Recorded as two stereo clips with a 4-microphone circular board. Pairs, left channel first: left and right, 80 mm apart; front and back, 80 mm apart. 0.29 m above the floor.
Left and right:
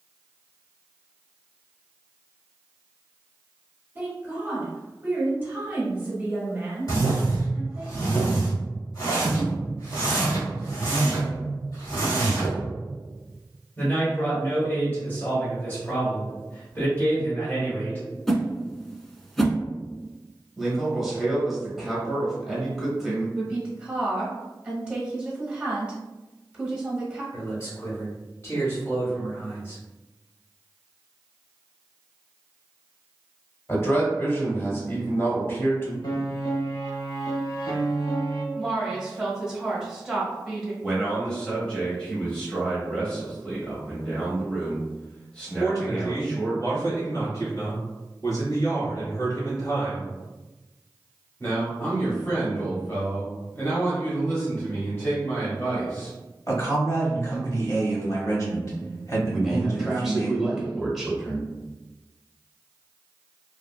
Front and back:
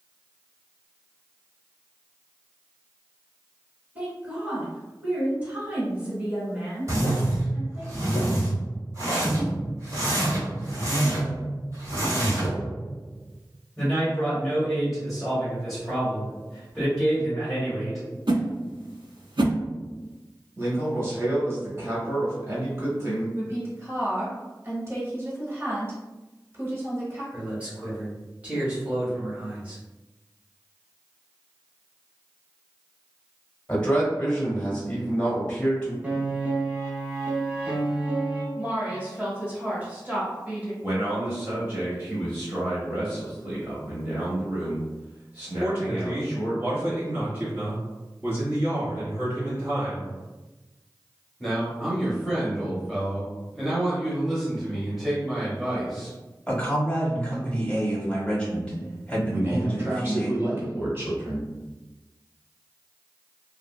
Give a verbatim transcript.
Thank God, we're in time, said the young man. And thank The night brought no aid to the solving of this problem, but it gave him, at any rate. Lincoln was hailed as the capper of any good thing. Repeat Carr, and take his little hand, put it on the cap. Her lips quivered. Tears flowed from her eyes. A dread vision has even now appeared to me. Marius felt his heart stop beating. When on the subject, he would stride restlessly up and down the room, snatching out short... Marfa Ignatyevna was in the yard and heard him in time. Now, I'm your friend, old fellow, and I want you to listen to me and take my advice. A comrade in Company A of my regiment had been made to traps that we like it, Lord Children.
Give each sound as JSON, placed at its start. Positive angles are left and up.
{"t": 4.0, "sound": "a woman speaking", "azimuth_deg": -125, "distance_m": 1.3}
{"t": 6.9, "sound": "a whoosh", "azimuth_deg": 130, "distance_m": 2.0}
{"t": 13.8, "sound": "a man speaking", "azimuth_deg": 95, "distance_m": 1.5}
{"t": 18.3, "sound": "a whoosh", "azimuth_deg": 175, "distance_m": 0.6}
{"t": 20.6, "sound": "a man speaking", "azimuth_deg": -175, "distance_m": 1.0}
{"t": 23.4, "sound": "a woman speaking", "azimuth_deg": -155, "distance_m": 1.1}
{"t": 27.3, "sound": "a man speaking", "azimuth_deg": 120, "distance_m": 1.2}
{"t": 33.7, "sound": "a man speaking", "azimuth_deg": 65, "distance_m": 1.0}
{"t": 36.0, "sound": "a piano", "azimuth_deg": 110, "distance_m": 0.8}
{"t": 38.5, "sound": "a woman speaking", "azimuth_deg": -160, "distance_m": 1.2}
{"t": 40.8, "sound": "a man speaking", "azimuth_deg": 155, "distance_m": 1.0}
{"t": 45.6, "sound": "a man speaking", "azimuth_deg": 120, "distance_m": 1.9}
{"t": 51.4, "sound": "a man speaking", "azimuth_deg": 100, "distance_m": 1.0}
{"t": 56.5, "sound": "a man speaking", "azimuth_deg": 75, "distance_m": 1.5}
{"t": 59.3, "sound": "a man speaking", "azimuth_deg": -170, "distance_m": 1.1}